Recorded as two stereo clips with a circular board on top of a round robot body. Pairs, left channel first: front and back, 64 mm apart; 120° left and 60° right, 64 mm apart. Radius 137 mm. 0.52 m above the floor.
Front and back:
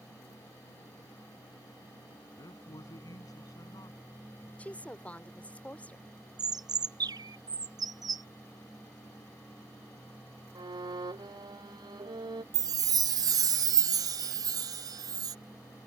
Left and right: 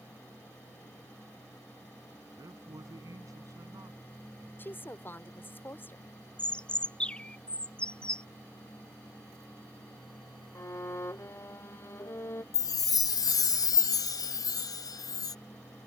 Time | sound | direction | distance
2.3 | a man speaking | 25° right | ?
4.6 | a woman speaking | 65° left | ?
6.4 | a bird | 165° right | ?
10.6 | a violin | 170° left | ?
12.5 | a chime | 150° left | ?